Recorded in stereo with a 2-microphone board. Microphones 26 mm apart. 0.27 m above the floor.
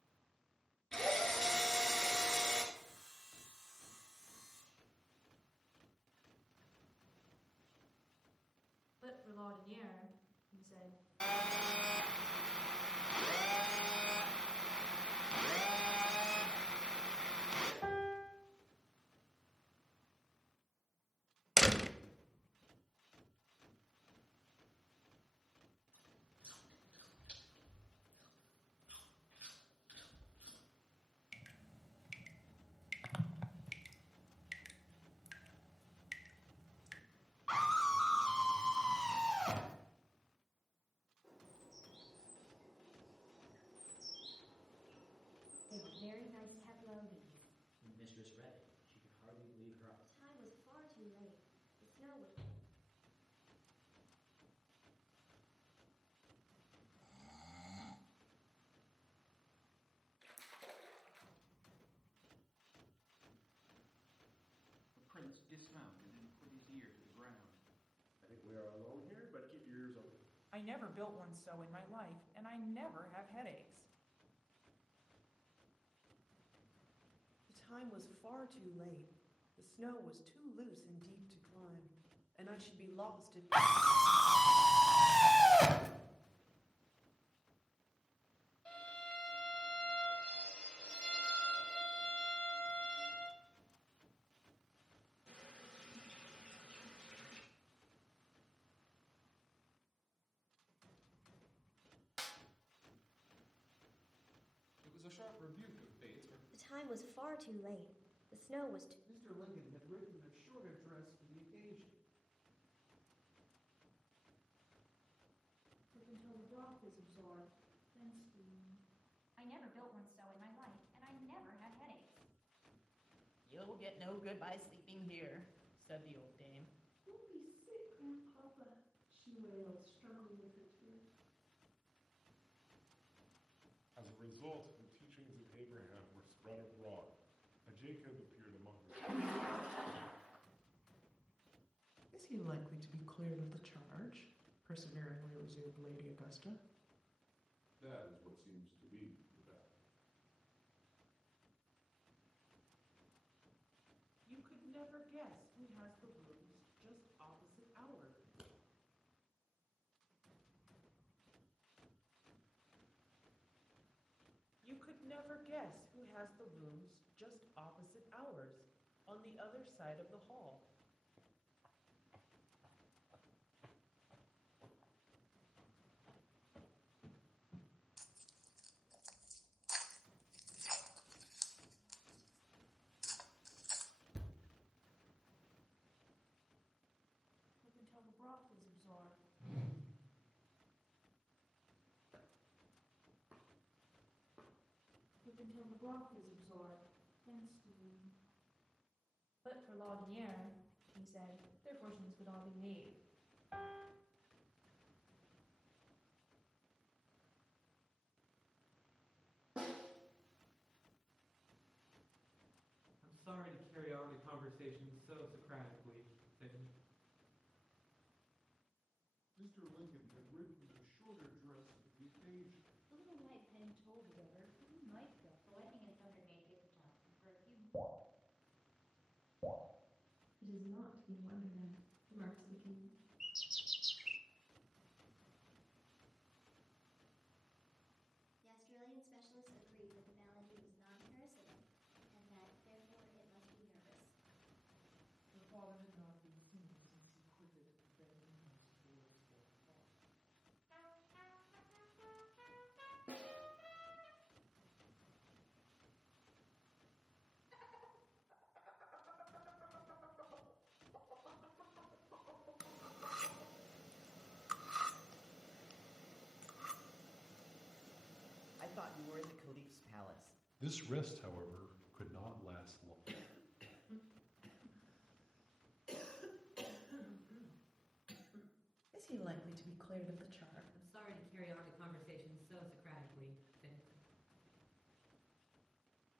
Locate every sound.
0.9 s a drill: 15° left (ahead or behind), 2.5 m
2.7 s sawing: 5° right (ahead or behind), 4 m
9.0 s a woman speaking: 25° left (ahead or behind), 2.5 m
11.2 s a phone buzzing: 30° left (ahead or behind), 1.2 m
17.8 s a piano: 5° right (ahead or behind), 3 m
21.6 s a door slam: 25° left (ahead or behind), 0.6 m
25.9 s chewing: 75° right (ahead or behind), 5 m
31.3 s dripping: 15° right (ahead or behind), 0.7 m
37.5 s a scream: 30° left (ahead or behind), 3 m
41.2 s a bird: 20° left (ahead or behind), 6 m
45.7 s a woman speaking: 55° right (ahead or behind), 2.5 m
47.8 s a man speaking: 25° right (ahead or behind), 4.5 m
50.0 s a woman speaking: 25° right (ahead or behind), 3 m
52.4 s a shout: 50° right (ahead or behind), 3.5 m
57.0 s snoring: 25° right (ahead or behind), 0.6 m
60.2 s a splash: 5° right (ahead or behind), 1.0 m
65.0 s a man speaking: 50° left (ahead or behind), 1.8 m
68.2 s a man speaking: 5° right (ahead or behind), 3.5 m
70.5 s a woman speaking: centre (ahead or behind), 1.1 m
77.5 s a woman speaking: 10° left (ahead or behind), 1.2 m
83.5 s a scream: 15° left (ahead or behind), 1.2 m
88.7 s a violin: 45° left (ahead or behind), 1.3 m
95.3 s a running tap: 40° right (ahead or behind), 4.5 m
102.2 s a snare drum: 5° left (ahead or behind), 1.3 m
104.8 s a man speaking: 15° left (ahead or behind), 1.7 m
106.5 s a woman speaking: 20° right (ahead or behind), 1.0 m
109.1 s a man speaking: 30° right (ahead or behind), 4.5 m
115.9 s a woman speaking: 15° right (ahead or behind), 4 m
119.4 s a woman speaking: 35° right (ahead or behind), 2 m
123.5 s a man speaking: 35° left (ahead or behind), 1.2 m
127.1 s a woman speaking: 40° right (ahead or behind), 3 m
134.0 s a man speaking: 40° right (ahead or behind), 1.4 m
138.9 s a splash: 65° right (ahead or behind), 5 m
142.1 s a woman speaking: 15° left (ahead or behind), 1.8 m
147.8 s a man speaking: 15° right (ahead or behind), 5.5 m
154.3 s a woman speaking: 30° right (ahead or behind), 2.5 m
158.2 s scissors: 20° right (ahead or behind), 1.6 m
164.6 s a woman speaking: 25° left (ahead or behind), 1.2 m
171.2 s footsteps: 50° right (ahead or behind), 1.5 m; by 177.6 s 10° left (ahead or behind), 3.5 m
178.0 s tearing paper: 20° right (ahead or behind), 0.7 m
184.1 s a thud: 5° right (ahead or behind), 1.6 m
187.6 s a woman speaking: 20° left (ahead or behind), 1.8 m
189.4 s a whoosh: 40° right (ahead or behind), 5 m
192.1 s chopping: 80° right, 2.5 m
195.2 s a woman speaking: 5° right (ahead or behind), 3.5 m
199.4 s a woman speaking: 30° right (ahead or behind), 1.5 m
203.5 s a piano: 35° right (ahead or behind), 1.0 m
209.6 s a snare drum: 40° right (ahead or behind), 5 m
213.0 s a man speaking: 60° right (ahead or behind), 3.5 m
219.4 s a man speaking: 35° right (ahead or behind), 4 m
222.9 s a woman speaking: 35° right (ahead or behind), 5 m
225.5 s a woman speaking: 45° left (ahead or behind), 2.5 m
227.7 s dripping: 55° right (ahead or behind), 3 m
230.4 s a woman speaking: 65° right (ahead or behind), 3 m
233.2 s a bird: 25° right (ahead or behind), 0.7 m
238.4 s a woman speaking: 20° left (ahead or behind), 4.5 m
245.3 s a woman speaking: 70° right (ahead or behind), 4.5 m
250.7 s a trumpet: 35° left (ahead or behind), 3.5 m
253.1 s a snare drum: 65° right (ahead or behind), 2.5 m
257.5 s laughter: 20° right (ahead or behind), 5.5 m
262.6 s cutlery clinking: 30° right (ahead or behind), 0.5 m
268.6 s a man speaking: 10° right (ahead or behind), 0.9 m
270.6 s a man speaking: 30° left (ahead or behind), 1.0 m
273.1 s a cough: 25° left (ahead or behind), 2.5 m
278.9 s a woman speaking: 5° left (ahead or behind), 1.3 m
280.7 s a man speaking: 5° left (ahead or behind), 5.5 m